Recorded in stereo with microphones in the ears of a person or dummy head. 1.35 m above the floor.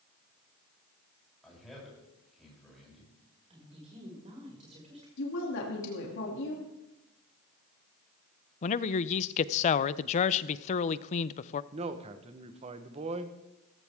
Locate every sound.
1.4 s a man speaking: centre (ahead or behind), 7.5 m
3.5 s a woman speaking: 30° right (ahead or behind), 6 m
5.2 s a woman speaking: 65° left (ahead or behind), 3 m
8.6 s a man speaking: 40° left (ahead or behind), 0.6 m
11.7 s a man speaking: 30° right (ahead or behind), 1.2 m